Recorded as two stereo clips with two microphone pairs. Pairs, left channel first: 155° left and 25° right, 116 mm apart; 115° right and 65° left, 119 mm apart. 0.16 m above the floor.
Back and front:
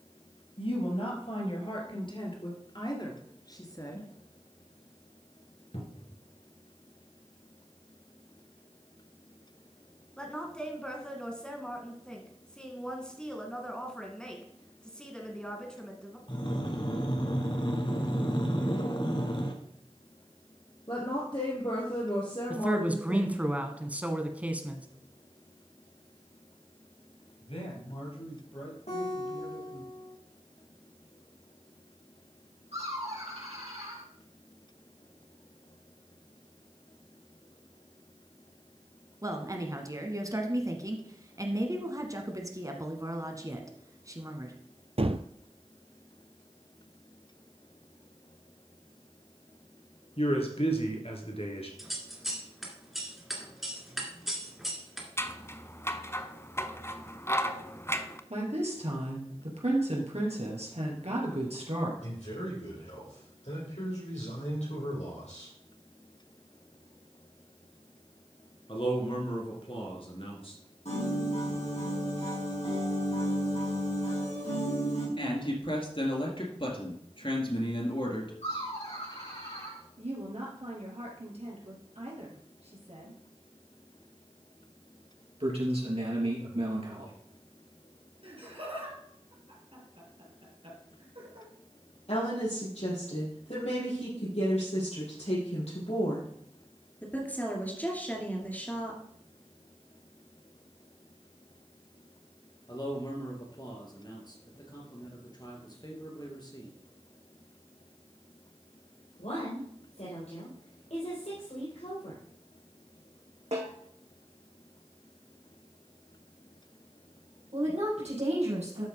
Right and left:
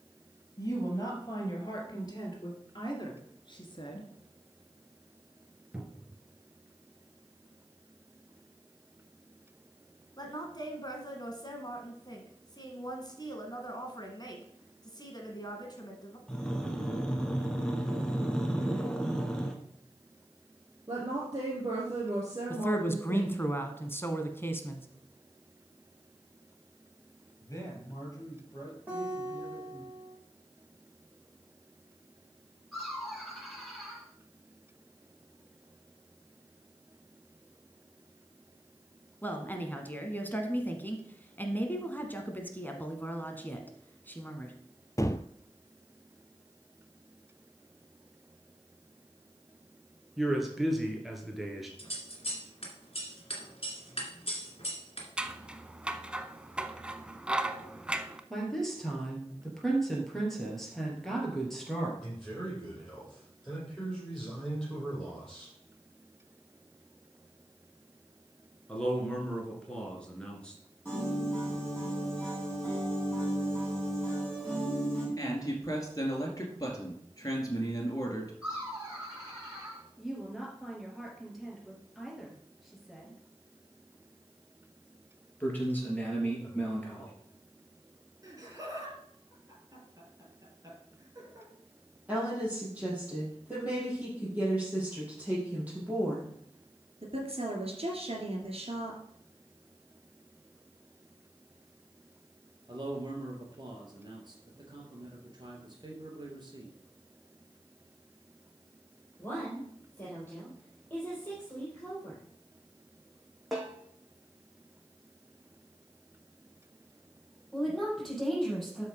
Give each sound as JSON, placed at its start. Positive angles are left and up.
{"t": 0.6, "sound": "a woman speaking", "azimuth_deg": -175, "distance_m": 3.0}
{"t": 5.7, "sound": "a cupboard door", "azimuth_deg": 145, "distance_m": 1.6}
{"t": 10.2, "sound": "a woman speaking", "azimuth_deg": -125, "distance_m": 1.8}
{"t": 16.3, "sound": "breathing", "azimuth_deg": 160, "distance_m": 1.2}
{"t": 20.9, "sound": "a woman speaking", "azimuth_deg": 115, "distance_m": 2.0}
{"t": 22.5, "sound": "a man speaking", "azimuth_deg": -85, "distance_m": 1.1}
{"t": 27.4, "sound": "a man speaking", "azimuth_deg": 180, "distance_m": 3.5}
{"t": 28.9, "sound": "a guitar", "azimuth_deg": 140, "distance_m": 6.0}
{"t": 32.7, "sound": "laughter", "azimuth_deg": -30, "distance_m": 4.5}
{"t": 39.2, "sound": "a woman speaking", "azimuth_deg": -55, "distance_m": 1.3}
{"t": 45.0, "sound": "a gunshot", "azimuth_deg": -55, "distance_m": 0.6}
{"t": 50.2, "sound": "a man speaking", "azimuth_deg": 150, "distance_m": 2.5}
{"t": 51.8, "sound": "scissors", "azimuth_deg": -110, "distance_m": 2.0}
{"t": 55.2, "sound": "scissors", "azimuth_deg": 130, "distance_m": 0.6}
{"t": 58.3, "sound": "a woman speaking", "azimuth_deg": -30, "distance_m": 3.0}
{"t": 62.0, "sound": "a man speaking", "azimuth_deg": 155, "distance_m": 7.0}
{"t": 68.7, "sound": "a man speaking", "azimuth_deg": 165, "distance_m": 2.5}
{"t": 70.8, "sound": "a piano", "azimuth_deg": 165, "distance_m": 5.5}
{"t": 75.2, "sound": "a man speaking", "azimuth_deg": -175, "distance_m": 2.5}
{"t": 78.4, "sound": "laughter", "azimuth_deg": 145, "distance_m": 6.5}
{"t": 80.0, "sound": "a woman speaking", "azimuth_deg": -25, "distance_m": 3.5}
{"t": 85.4, "sound": "a man speaking", "azimuth_deg": -45, "distance_m": 4.0}
{"t": 88.2, "sound": "laughter", "azimuth_deg": 5, "distance_m": 4.0}
{"t": 92.1, "sound": "a woman speaking", "azimuth_deg": 140, "distance_m": 6.0}
{"t": 97.0, "sound": "a woman speaking", "azimuth_deg": 80, "distance_m": 2.5}
{"t": 102.7, "sound": "a man speaking", "azimuth_deg": 110, "distance_m": 2.5}
{"t": 109.2, "sound": "a woman speaking", "azimuth_deg": 170, "distance_m": 4.0}
{"t": 113.5, "sound": "a snare drum", "azimuth_deg": -25, "distance_m": 4.0}
{"t": 117.5, "sound": "a woman speaking", "azimuth_deg": -30, "distance_m": 5.0}